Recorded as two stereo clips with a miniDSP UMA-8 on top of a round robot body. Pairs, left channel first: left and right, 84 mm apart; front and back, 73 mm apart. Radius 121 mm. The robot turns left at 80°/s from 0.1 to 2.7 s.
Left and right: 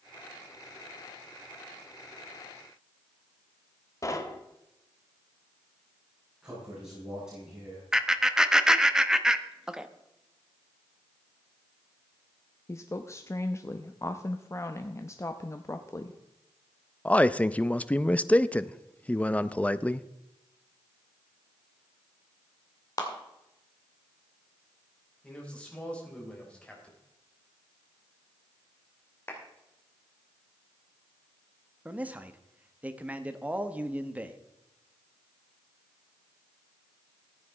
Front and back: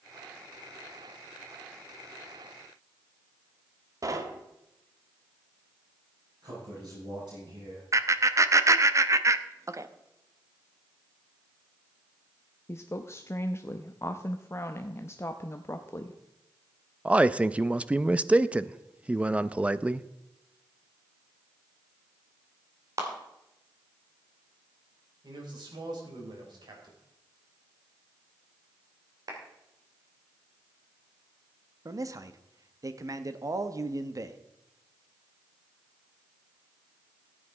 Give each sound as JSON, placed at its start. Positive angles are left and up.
{"t": 4.0, "sound": "knocking", "azimuth_deg": 140, "distance_m": 1.3}
{"t": 6.4, "sound": "a man speaking", "azimuth_deg": -170, "distance_m": 7.0}
{"t": 7.9, "sound": "laughter", "azimuth_deg": -170, "distance_m": 1.0}
{"t": 12.7, "sound": "a woman speaking", "azimuth_deg": 45, "distance_m": 0.7}
{"t": 17.1, "sound": "a man speaking", "azimuth_deg": 140, "distance_m": 0.6}
{"t": 23.0, "sound": "a clap", "azimuth_deg": 135, "distance_m": 2.5}
{"t": 25.2, "sound": "a man speaking", "azimuth_deg": 165, "distance_m": 4.0}
{"t": 29.3, "sound": "a clap", "azimuth_deg": 150, "distance_m": 3.0}
{"t": 31.9, "sound": "a man speaking", "azimuth_deg": -160, "distance_m": 1.1}